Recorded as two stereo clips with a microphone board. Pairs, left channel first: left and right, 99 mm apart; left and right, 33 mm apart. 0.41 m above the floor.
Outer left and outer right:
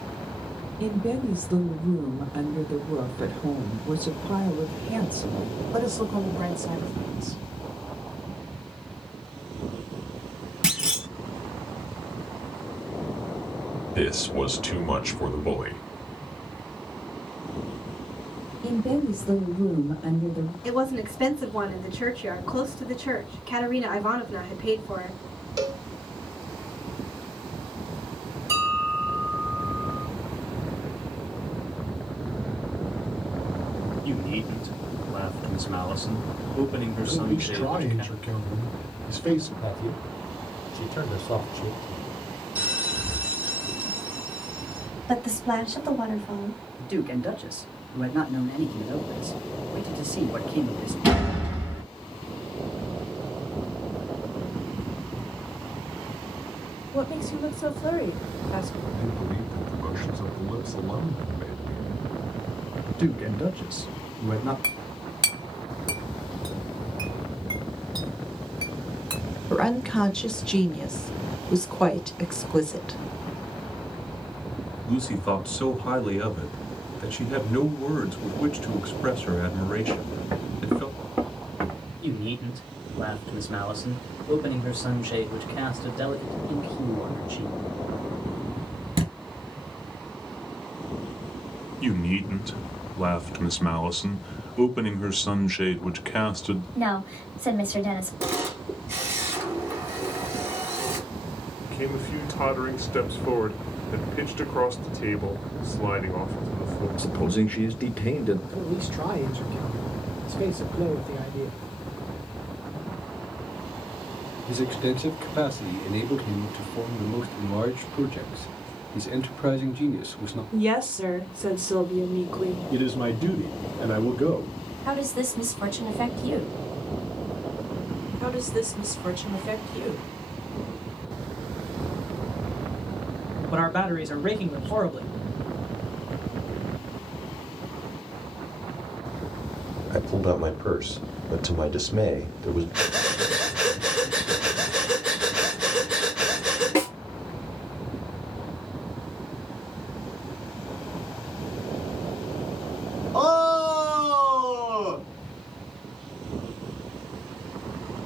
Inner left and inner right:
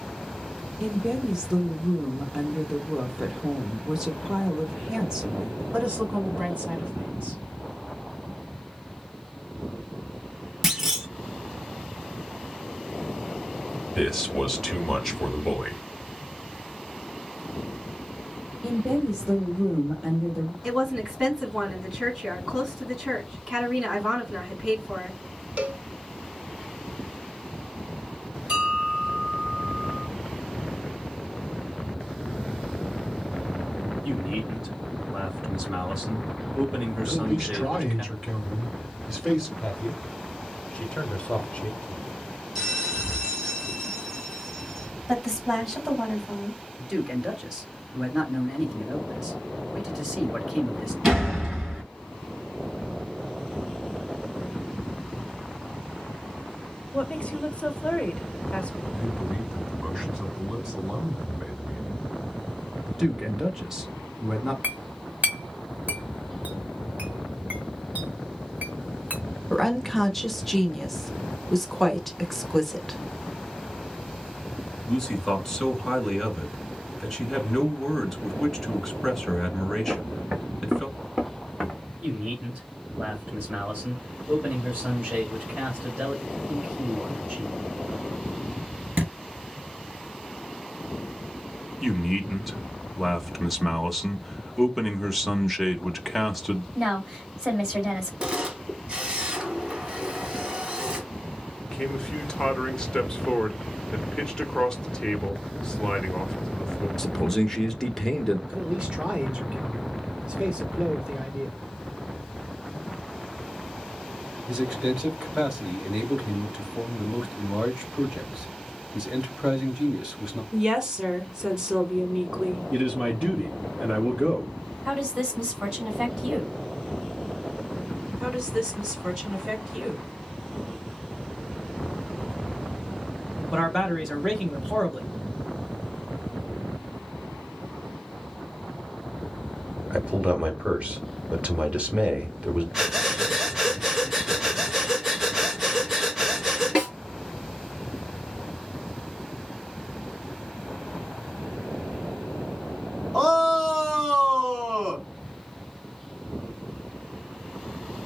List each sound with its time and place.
0.8 s a woman speaking: 15° right (ahead or behind), 1.1 m
5.7 s a woman speaking: 35° right (ahead or behind), 2.5 m
10.6 s a clunk: 5° right (ahead or behind), 0.5 m
13.9 s a man speaking: centre (ahead or behind), 1.6 m
18.6 s a woman speaking: 5° right (ahead or behind), 1.5 m
20.6 s a woman speaking: 10° right (ahead or behind), 3 m
25.6 s a cowbell: 40° right (ahead or behind), 0.6 m
28.5 s a bell: 30° right (ahead or behind), 2.5 m
34.0 s a man speaking: 20° right (ahead or behind), 2 m
37.0 s a man speaking: 15° right (ahead or behind), 1.8 m
39.6 s a man speaking: 40° left (ahead or behind), 1.0 m
42.5 s a bell: 15° right (ahead or behind), 1.4 m
45.1 s a woman speaking: 10° right (ahead or behind), 2.5 m
46.8 s a man speaking: 15° right (ahead or behind), 1.7 m
51.0 s a door slam: 15° right (ahead or behind), 2.5 m
56.9 s a woman speaking: 40° left (ahead or behind), 0.9 m
59.0 s a man speaking: 15° right (ahead or behind), 3.5 m
62.9 s a man speaking: 10° right (ahead or behind), 1.0 m
64.6 s a clink: 45° right (ahead or behind), 1.2 m
69.5 s a woman speaking: 5° left (ahead or behind), 0.7 m
74.9 s a man speaking: 10° left (ahead or behind), 1.7 m
79.9 s footsteps: 40° right (ahead or behind), 1.7 m; by 81.8 s 5° left (ahead or behind), 1.4 m
82.0 s a man speaking: 25° right (ahead or behind), 2.0 m
89.0 s a thud: 50° right (ahead or behind), 1.5 m
91.8 s a man speaking: centre (ahead or behind), 0.9 m
96.8 s a woman speaking: 15° right (ahead or behind), 1.8 m
98.2 s a camera shutter: 25° right (ahead or behind), 1.0 m
101.6 s a man speaking: 25° left (ahead or behind), 0.8 m
107.0 s a man speaking: 15° left (ahead or behind), 0.8 m
108.5 s a man speaking: 25° right (ahead or behind), 1.0 m
114.5 s a man speaking: 20° right (ahead or behind), 2.5 m
120.5 s a woman speaking: 15° right (ahead or behind), 1.3 m
122.7 s a man speaking: 40° right (ahead or behind), 2.5 m
124.8 s a woman speaking: 25° right (ahead or behind), 2.5 m
128.2 s a woman speaking: 20° right (ahead or behind), 3 m
133.5 s a man speaking: 5° right (ahead or behind), 1.0 m
139.9 s a man speaking: 40° right (ahead or behind), 1.1 m
142.7 s breathing: 10° right (ahead or behind), 0.8 m
146.8 s a snare drum: 25° right (ahead or behind), 1.5 m
153.1 s a shout: 10° right (ahead or behind), 2.5 m